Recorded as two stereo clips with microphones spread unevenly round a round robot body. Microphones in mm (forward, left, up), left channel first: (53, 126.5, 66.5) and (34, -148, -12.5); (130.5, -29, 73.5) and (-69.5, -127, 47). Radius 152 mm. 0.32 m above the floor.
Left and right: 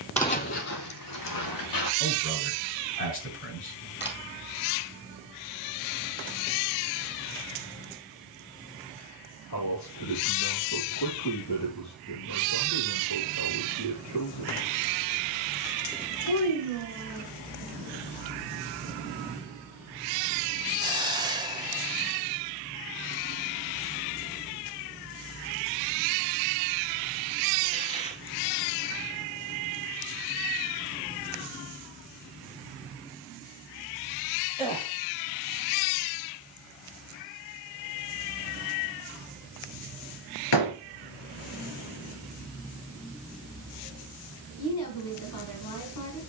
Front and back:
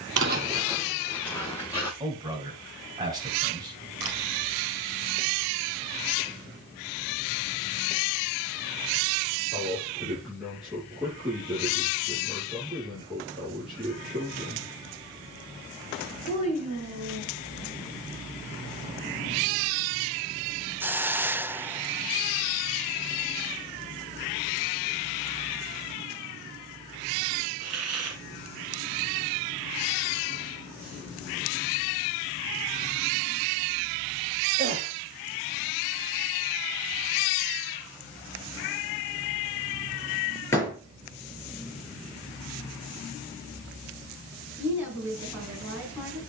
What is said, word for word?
Oh, brother, asked the prince. How could it be known so quickly that it was King Lathander then told Hal which he had chosen? You know who is the father of lies, Margaret?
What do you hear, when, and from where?
0.2 s footsteps: 160° left, 0.6 m; by 1.9 s 100° left, 2.5 m
2.0 s a man speaking: 140° left, 2.5 m
4.0 s a camera shutter: 160° left, 1.9 m
9.5 s a man speaking: 125° left, 5.5 m
16.3 s a child speaking: 90° left, 2.5 m
20.8 s a hiss: 90° right, 0.6 m
27.6 s a hiss: 170° right, 2.0 m
34.6 s a gasp: 170° left, 1.9 m
40.5 s a door slam: 105° left, 5 m
44.6 s a woman speaking: 100° left, 4.5 m